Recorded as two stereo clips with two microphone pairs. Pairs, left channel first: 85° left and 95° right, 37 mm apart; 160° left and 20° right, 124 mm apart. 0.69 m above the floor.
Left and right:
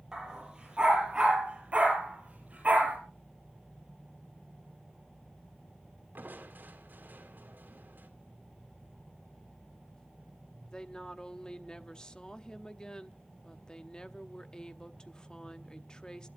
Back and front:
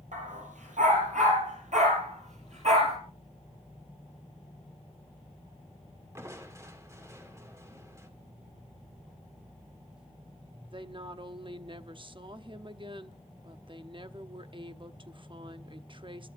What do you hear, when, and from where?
0.1 s a dog barking: 25° right, 6 m; by 3.0 s 45° right, 5.5 m
6.2 s crushing: 80° right, 2 m
10.7 s a woman speaking: 25° left, 0.9 m